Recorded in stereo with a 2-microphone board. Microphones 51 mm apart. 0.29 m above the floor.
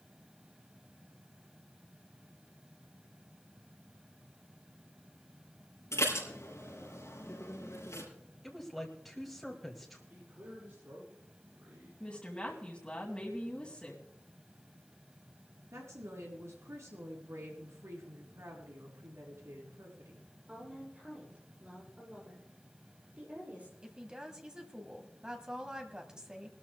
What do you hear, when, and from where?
5.9 s dishes clattering: 70° left (ahead or behind), 5 m
8.4 s a woman speaking: centre (ahead or behind), 2.0 m
10.1 s a man speaking: 35° right (ahead or behind), 8 m
12.0 s a woman speaking: 20° left (ahead or behind), 2.5 m
15.7 s a woman speaking: 75° right (ahead or behind), 5.5 m
20.5 s a woman speaking: 25° right (ahead or behind), 8.5 m
23.8 s a woman speaking: 15° right (ahead or behind), 1.6 m